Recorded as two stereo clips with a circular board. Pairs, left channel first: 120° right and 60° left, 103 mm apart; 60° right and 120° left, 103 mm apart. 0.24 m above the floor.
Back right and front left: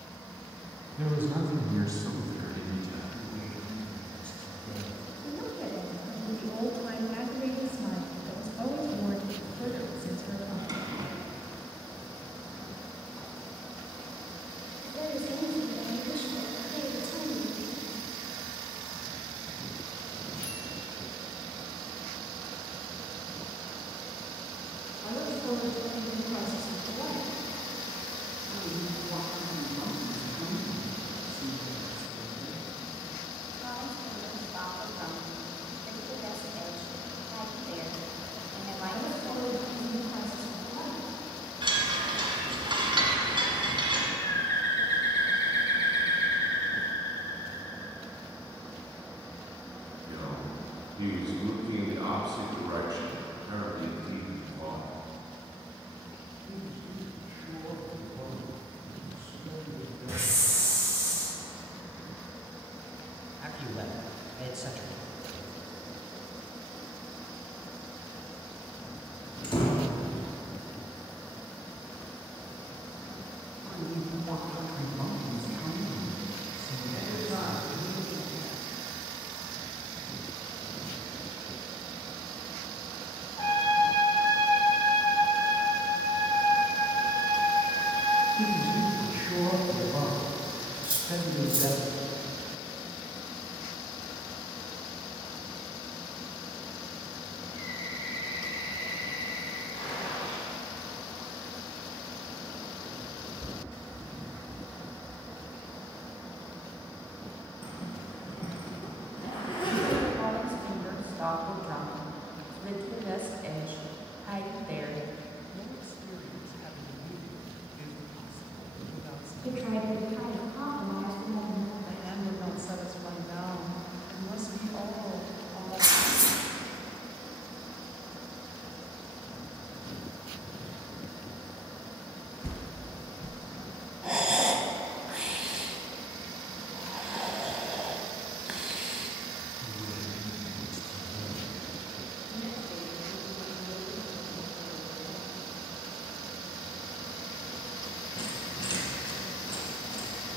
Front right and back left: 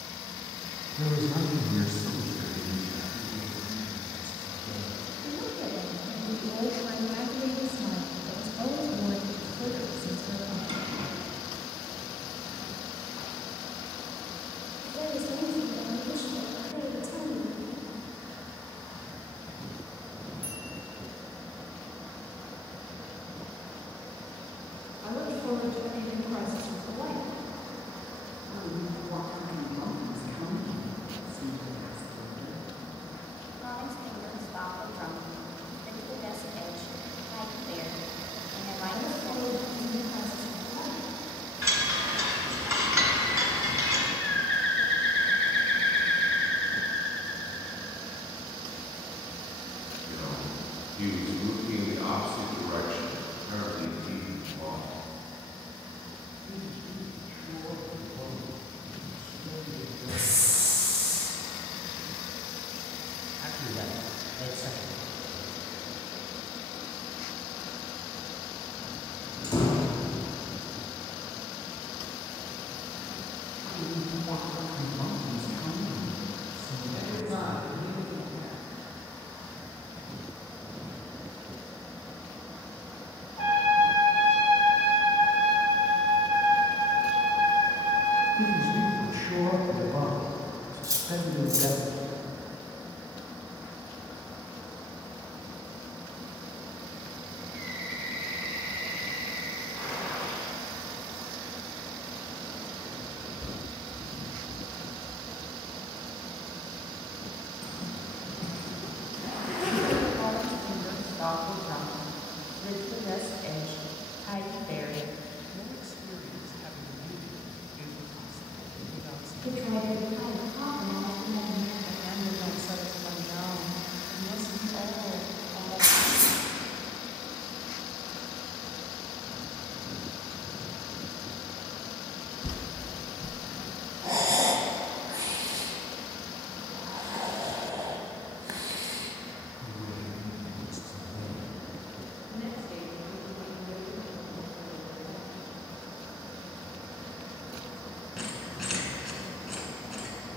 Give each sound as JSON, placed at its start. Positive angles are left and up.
{"t": 1.0, "sound": "a man speaking", "azimuth_deg": -15, "distance_m": 1.2}
{"t": 3.1, "sound": "a man speaking", "azimuth_deg": -70, "distance_m": 0.9}
{"t": 5.2, "sound": "a woman speaking", "azimuth_deg": 165, "distance_m": 1.3}
{"t": 10.5, "sound": "a drawer", "azimuth_deg": 105, "distance_m": 0.9}
{"t": 14.8, "sound": "a woman speaking", "azimuth_deg": -65, "distance_m": 1.4}
{"t": 20.4, "sound": "a bell", "azimuth_deg": 135, "distance_m": 2.0}
{"t": 25.0, "sound": "a woman speaking", "azimuth_deg": -170, "distance_m": 1.9}
{"t": 28.5, "sound": "a woman speaking", "azimuth_deg": 105, "distance_m": 2.0}
{"t": 33.6, "sound": "a woman speaking", "azimuth_deg": 20, "distance_m": 1.1}
{"t": 38.9, "sound": "a woman speaking", "azimuth_deg": -85, "distance_m": 2.0}
{"t": 41.6, "sound": "a chime", "azimuth_deg": 65, "distance_m": 1.4}
{"t": 44.2, "sound": "a bird", "azimuth_deg": -135, "distance_m": 0.9}
{"t": 50.0, "sound": "a man speaking", "azimuth_deg": 105, "distance_m": 2.5}
{"t": 56.5, "sound": "a man speaking", "azimuth_deg": 70, "distance_m": 1.6}
{"t": 60.1, "sound": "a hiss", "azimuth_deg": 120, "distance_m": 2.5}
{"t": 63.4, "sound": "a man speaking", "azimuth_deg": -15, "distance_m": 1.1}
{"t": 69.4, "sound": "a door slam", "azimuth_deg": -100, "distance_m": 1.8}
{"t": 73.6, "sound": "a woman speaking", "azimuth_deg": -40, "distance_m": 1.3}
{"t": 76.9, "sound": "a man speaking", "azimuth_deg": 115, "distance_m": 2.5}
{"t": 83.4, "sound": "a trumpet", "azimuth_deg": -90, "distance_m": 3.0}
{"t": 88.4, "sound": "a man speaking", "azimuth_deg": 115, "distance_m": 1.3}
{"t": 90.8, "sound": "cutlery clinking", "azimuth_deg": 70, "distance_m": 1.1}
{"t": 97.5, "sound": "a bird", "azimuth_deg": -145, "distance_m": 2.5}
{"t": 99.7, "sound": "a gunshot", "azimuth_deg": -135, "distance_m": 2.5}
{"t": 103.4, "sound": "footsteps", "azimuth_deg": -165, "distance_m": 0.7}
{"t": 107.6, "sound": "a zipper", "azimuth_deg": -155, "distance_m": 2.5}
{"t": 110.2, "sound": "a woman speaking", "azimuth_deg": 0, "distance_m": 1.1}
{"t": 115.5, "sound": "a man speaking", "azimuth_deg": -155, "distance_m": 1.0}
{"t": 119.4, "sound": "a woman speaking", "azimuth_deg": 135, "distance_m": 2.5}
{"t": 121.8, "sound": "a woman speaking", "azimuth_deg": 0, "distance_m": 0.9}
{"t": 125.8, "sound": "tearing paper", "azimuth_deg": 90, "distance_m": 1.0}
{"t": 132.4, "sound": "a whoosh", "azimuth_deg": -75, "distance_m": 1.9}
{"t": 134.0, "sound": "breathing", "azimuth_deg": 135, "distance_m": 0.7}
{"t": 139.6, "sound": "a man speaking", "azimuth_deg": -40, "distance_m": 1.2}
{"t": 142.3, "sound": "a woman speaking", "azimuth_deg": -150, "distance_m": 3.0}
{"t": 148.2, "sound": "a squeak", "azimuth_deg": -155, "distance_m": 1.3}